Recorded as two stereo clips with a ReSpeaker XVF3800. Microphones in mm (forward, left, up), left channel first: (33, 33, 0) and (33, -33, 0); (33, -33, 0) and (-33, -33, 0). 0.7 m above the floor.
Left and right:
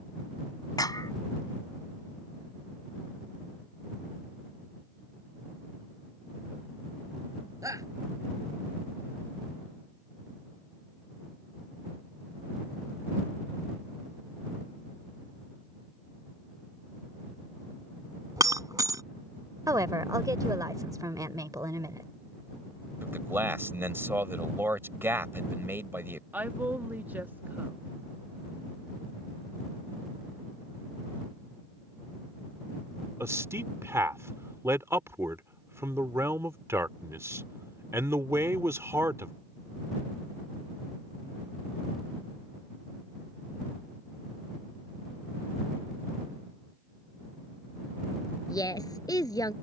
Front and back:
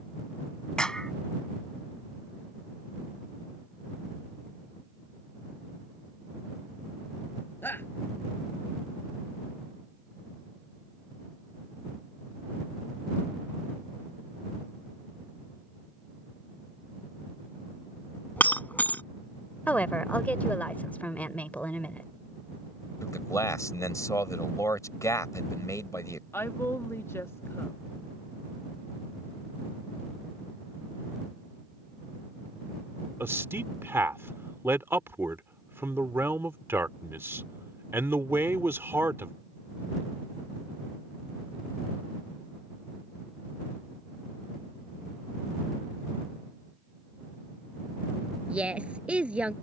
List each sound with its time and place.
0.8 s a clap: 80° left
7.6 s a shout: 60° right
18.4 s breaking glass: 65° right
19.7 s a woman speaking: 65° right
23.0 s a man speaking: 40° right
26.3 s a woman speaking: 40° right
33.2 s a man speaking: 130° right
48.5 s a woman speaking: 105° left